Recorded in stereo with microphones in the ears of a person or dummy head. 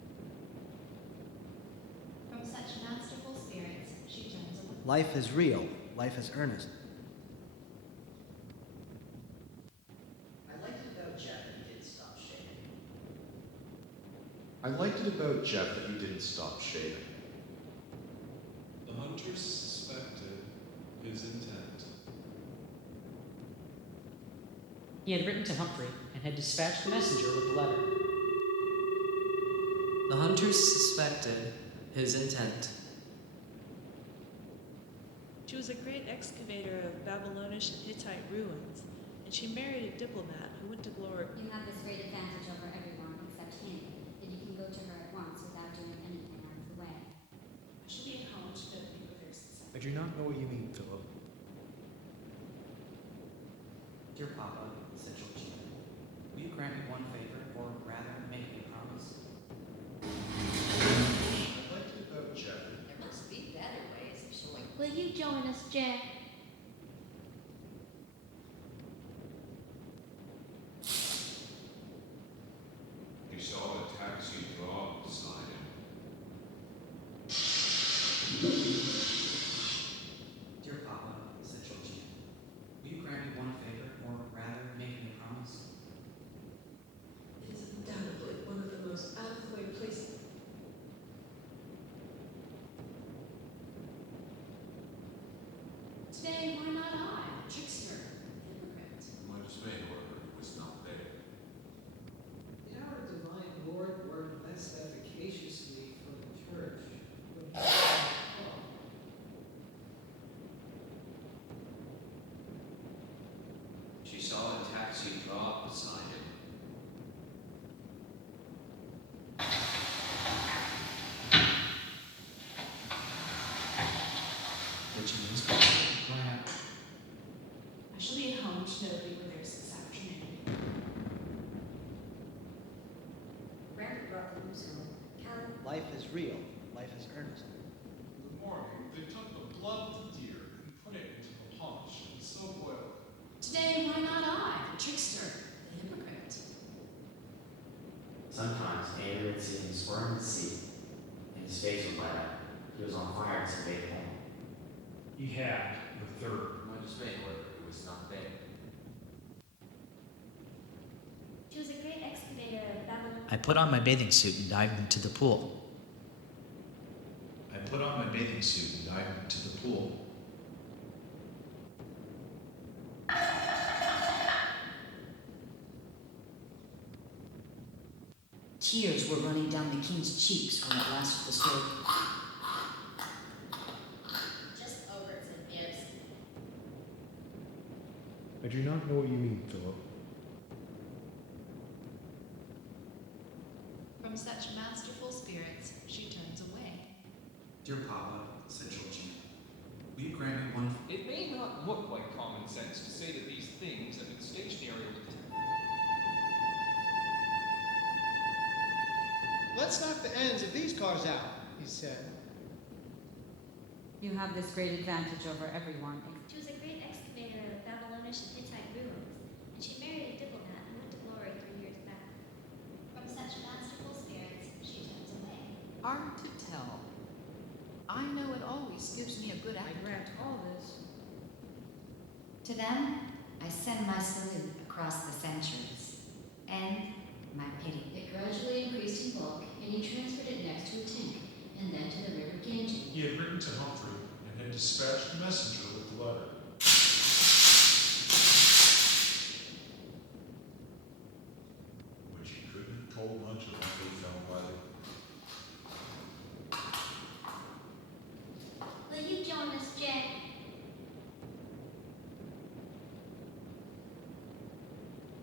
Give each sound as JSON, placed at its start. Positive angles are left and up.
{"t": 2.3, "sound": "a woman speaking", "side_deg": 5, "distance_m": 1.6}
{"t": 4.8, "sound": "a man speaking", "side_deg": 60, "distance_m": 0.5}
{"t": 10.5, "sound": "a man speaking", "side_deg": 90, "distance_m": 4.0}
{"t": 14.6, "sound": "a man speaking", "side_deg": -20, "distance_m": 1.2}
{"t": 18.9, "sound": "a man speaking", "side_deg": -35, "distance_m": 2.0}
{"t": 25.1, "sound": "a man speaking", "side_deg": 0, "distance_m": 0.7}
{"t": 26.9, "sound": "a ringtone", "side_deg": 45, "distance_m": 0.6}
{"t": 30.1, "sound": "a man speaking", "side_deg": -75, "distance_m": 1.0}
{"t": 35.5, "sound": "a woman speaking", "side_deg": 40, "distance_m": 0.6}
{"t": 41.4, "sound": "a woman speaking", "side_deg": 30, "distance_m": 1.6}
{"t": 47.8, "sound": "a woman speaking", "side_deg": 70, "distance_m": 3.0}
{"t": 49.7, "sound": "a man speaking", "side_deg": -65, "distance_m": 0.7}
{"t": 54.2, "sound": "a man speaking", "side_deg": -25, "distance_m": 1.4}
{"t": 60.0, "sound": "a sliding door", "side_deg": -40, "distance_m": 1.7}
{"t": 61.5, "sound": "a man speaking", "side_deg": 85, "distance_m": 2.5}
{"t": 62.9, "sound": "a woman speaking", "side_deg": 45, "distance_m": 1.8}
{"t": 64.8, "sound": "a woman speaking", "side_deg": -45, "distance_m": 0.5}
{"t": 70.8, "sound": "tearing paper", "side_deg": -20, "distance_m": 0.8}
{"t": 73.3, "sound": "a man speaking", "side_deg": 25, "distance_m": 4.5}
{"t": 77.3, "sound": "a toilet flushing", "side_deg": 35, "distance_m": 4.0}
{"t": 80.6, "sound": "a man speaking", "side_deg": -25, "distance_m": 2.0}
{"t": 87.4, "sound": "a woman speaking", "side_deg": 40, "distance_m": 3.0}
{"t": 96.1, "sound": "a woman speaking", "side_deg": -45, "distance_m": 1.3}
{"t": 99.2, "sound": "a man speaking", "side_deg": 85, "distance_m": 3.0}
{"t": 102.6, "sound": "a man speaking", "side_deg": 70, "distance_m": 3.0}
{"t": 107.5, "sound": "a zipper", "side_deg": 15, "distance_m": 2.0}
{"t": 114.0, "sound": "a man speaking", "side_deg": 75, "distance_m": 3.5}
{"t": 119.4, "sound": "a sliding door", "side_deg": 5, "distance_m": 0.9}
{"t": 124.9, "sound": "a man speaking", "side_deg": -65, "distance_m": 2.0}
{"t": 126.5, "sound": "chopping", "side_deg": 45, "distance_m": 2.5}
{"t": 127.9, "sound": "a woman speaking", "side_deg": 15, "distance_m": 3.5}
{"t": 130.5, "sound": "an explosion", "side_deg": 50, "distance_m": 0.5}
{"t": 133.8, "sound": "a woman speaking", "side_deg": 75, "distance_m": 4.0}
{"t": 135.6, "sound": "a man speaking", "side_deg": -5, "distance_m": 1.1}
{"t": 138.1, "sound": "a man speaking", "side_deg": 80, "distance_m": 2.5}
{"t": 143.4, "sound": "a woman speaking", "side_deg": -80, "distance_m": 1.7}
{"t": 148.3, "sound": "a man speaking", "side_deg": 60, "distance_m": 2.5}
{"t": 155.2, "sound": "a man speaking", "side_deg": 50, "distance_m": 4.5}
{"t": 156.6, "sound": "a man speaking", "side_deg": 15, "distance_m": 2.5}
{"t": 161.5, "sound": "a woman speaking", "side_deg": 40, "distance_m": 1.1}
{"t": 163.3, "sound": "a man speaking", "side_deg": 80, "distance_m": 0.5}
{"t": 167.5, "sound": "a man speaking", "side_deg": 55, "distance_m": 1.7}
{"t": 173.1, "sound": "dishes clattering", "side_deg": 25, "distance_m": 4.5}
{"t": 178.6, "sound": "a man speaking", "side_deg": 20, "distance_m": 1.3}
{"t": 180.6, "sound": "chewing", "side_deg": 25, "distance_m": 1.1}
{"t": 184.6, "sound": "a woman speaking", "side_deg": 80, "distance_m": 3.5}
{"t": 188.4, "sound": "a man speaking", "side_deg": 35, "distance_m": 0.5}
{"t": 194.0, "sound": "a woman speaking", "side_deg": 75, "distance_m": 1.4}
{"t": 197.7, "sound": "a man speaking", "side_deg": -70, "distance_m": 2.0}
{"t": 200.9, "sound": "a man speaking", "side_deg": 30, "distance_m": 1.4}
{"t": 205.3, "sound": "a flute", "side_deg": 65, "distance_m": 4.0}
{"t": 209.6, "sound": "a man speaking", "side_deg": 40, "distance_m": 0.9}
{"t": 214.0, "sound": "a woman speaking", "side_deg": -10, "distance_m": 1.0}
{"t": 216.3, "sound": "a woman speaking", "side_deg": 55, "distance_m": 1.5}
{"t": 222.9, "sound": "a woman speaking", "side_deg": 30, "distance_m": 4.0}
{"t": 225.8, "sound": "a woman speaking", "side_deg": 25, "distance_m": 0.7}
{"t": 229.6, "sound": "a man speaking", "side_deg": 55, "distance_m": 0.5}
{"t": 232.4, "sound": "a woman speaking", "side_deg": 60, "distance_m": 1.8}
{"t": 237.9, "sound": "a woman speaking", "side_deg": 60, "distance_m": 3.0}
{"t": 242.9, "sound": "a man speaking", "side_deg": 70, "distance_m": 2.5}
{"t": 246.6, "sound": "crumpling", "side_deg": 40, "distance_m": 1.9}
{"t": 252.1, "sound": "a man speaking", "side_deg": 85, "distance_m": 3.0}
{"t": 253.5, "sound": "scissors", "side_deg": 40, "distance_m": 1.6}
{"t": 258.9, "sound": "a woman speaking", "side_deg": 85, "distance_m": 4.5}